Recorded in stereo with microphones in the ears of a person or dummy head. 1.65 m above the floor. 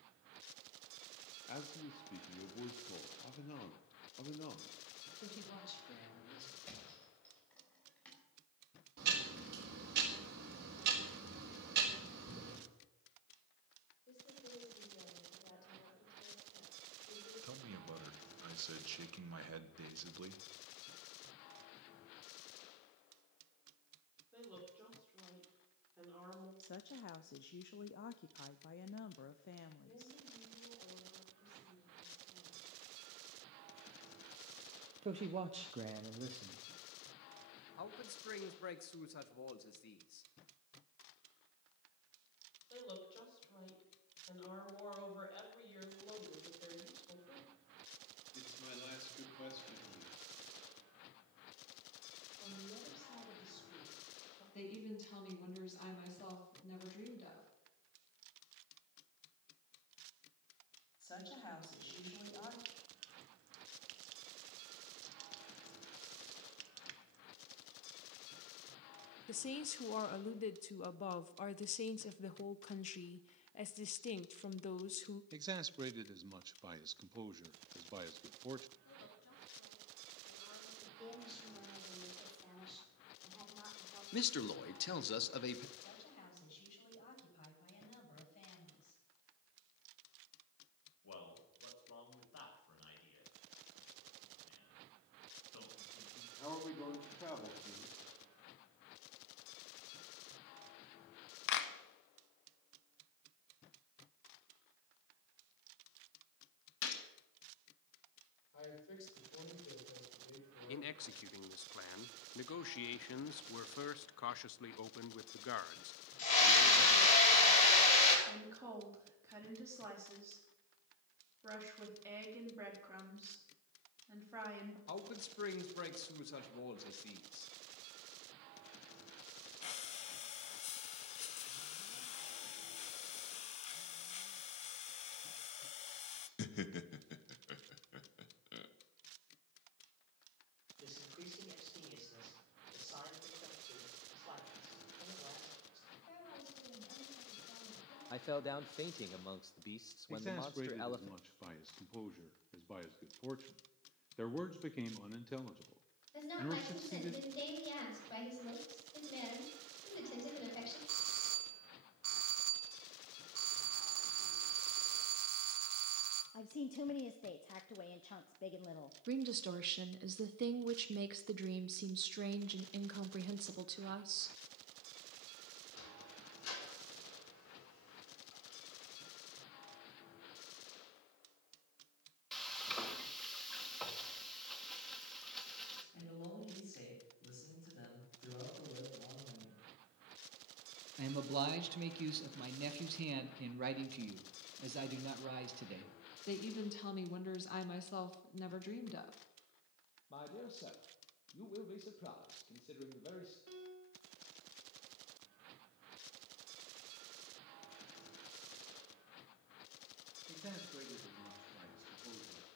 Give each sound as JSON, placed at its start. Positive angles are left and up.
{"t": 1.5, "sound": "a man speaking", "side_deg": 40, "distance_m": 1.1}
{"t": 5.2, "sound": "a man speaking", "side_deg": 55, "distance_m": 3.0}
{"t": 6.6, "sound": "a thud", "side_deg": 5, "distance_m": 5.0}
{"t": 9.0, "sound": "ticking", "side_deg": -55, "distance_m": 4.0}
{"t": 14.1, "sound": "a woman speaking", "side_deg": 45, "distance_m": 7.0}
{"t": 17.4, "sound": "a man speaking", "side_deg": -80, "distance_m": 1.3}
{"t": 24.3, "sound": "a woman speaking", "side_deg": -15, "distance_m": 5.5}
{"t": 26.6, "sound": "a woman speaking", "side_deg": 55, "distance_m": 0.6}
{"t": 29.8, "sound": "a woman speaking", "side_deg": 40, "distance_m": 9.5}
{"t": 35.0, "sound": "a man speaking", "side_deg": -35, "distance_m": 0.8}
{"t": 37.8, "sound": "a man speaking", "side_deg": 60, "distance_m": 1.1}
{"t": 42.7, "sound": "a woman speaking", "side_deg": 25, "distance_m": 8.5}
{"t": 48.3, "sound": "a man speaking", "side_deg": 40, "distance_m": 3.5}
{"t": 52.4, "sound": "a woman speaking", "side_deg": 25, "distance_m": 7.5}
{"t": 54.5, "sound": "a woman speaking", "side_deg": 40, "distance_m": 9.0}
{"t": 61.0, "sound": "a woman speaking", "side_deg": 25, "distance_m": 4.0}
{"t": 62.6, "sound": "frying", "side_deg": -75, "distance_m": 0.7}
{"t": 69.3, "sound": "a woman speaking", "side_deg": 40, "distance_m": 0.8}
{"t": 75.3, "sound": "a man speaking", "side_deg": -20, "distance_m": 0.6}
{"t": 78.8, "sound": "a woman speaking", "side_deg": 90, "distance_m": 4.5}
{"t": 80.8, "sound": "a woman speaking", "side_deg": 0, "distance_m": 6.0}
{"t": 84.1, "sound": "a man speaking", "side_deg": 55, "distance_m": 1.0}
{"t": 85.8, "sound": "a woman speaking", "side_deg": 45, "distance_m": 9.0}
{"t": 91.0, "sound": "a man speaking", "side_deg": 80, "distance_m": 6.0}
{"t": 96.4, "sound": "a man speaking", "side_deg": 15, "distance_m": 3.0}
{"t": 101.5, "sound": "a clap", "side_deg": 60, "distance_m": 1.4}
{"t": 106.8, "sound": "a gunshot", "side_deg": 75, "distance_m": 2.5}
{"t": 108.5, "sound": "a man speaking", "side_deg": 70, "distance_m": 7.0}
{"t": 110.7, "sound": "a man speaking", "side_deg": 65, "distance_m": 0.6}
{"t": 116.2, "sound": "a scream", "side_deg": 40, "distance_m": 9.5}
{"t": 118.3, "sound": "a woman speaking", "side_deg": -20, "distance_m": 4.5}
{"t": 124.9, "sound": "a man speaking", "side_deg": 55, "distance_m": 1.8}
{"t": 129.6, "sound": "breathing", "side_deg": 35, "distance_m": 0.7}
{"t": 136.4, "sound": "laughter", "side_deg": 65, "distance_m": 1.2}
{"t": 140.8, "sound": "a man speaking", "side_deg": -35, "distance_m": 6.5}
{"t": 145.9, "sound": "a woman speaking", "side_deg": 40, "distance_m": 8.0}
{"t": 148.1, "sound": "a man speaking", "side_deg": 15, "distance_m": 0.5}
{"t": 150.1, "sound": "a man speaking", "side_deg": 0, "distance_m": 0.8}
{"t": 156.1, "sound": "a woman speaking", "side_deg": 25, "distance_m": 8.5}
{"t": 160.9, "sound": "a doorbell", "side_deg": -60, "distance_m": 1.4}
{"t": 166.3, "sound": "a woman speaking", "side_deg": 45, "distance_m": 0.7}
{"t": 169.1, "sound": "a woman speaking", "side_deg": -50, "distance_m": 0.8}
{"t": 175.7, "sound": "a sliding door", "side_deg": 75, "distance_m": 6.5}
{"t": 182.3, "sound": "frying", "side_deg": 0, "distance_m": 1.9}
{"t": 185.9, "sound": "a man speaking", "side_deg": 50, "distance_m": 5.0}
{"t": 191.0, "sound": "a man speaking", "side_deg": -50, "distance_m": 1.4}
{"t": 196.3, "sound": "a woman speaking", "side_deg": 45, "distance_m": 1.3}
{"t": 200.1, "sound": "a man speaking", "side_deg": 35, "distance_m": 1.8}
{"t": 203.5, "sound": "a piano", "side_deg": -65, "distance_m": 3.0}
{"t": 210.3, "sound": "a man speaking", "side_deg": -20, "distance_m": 2.5}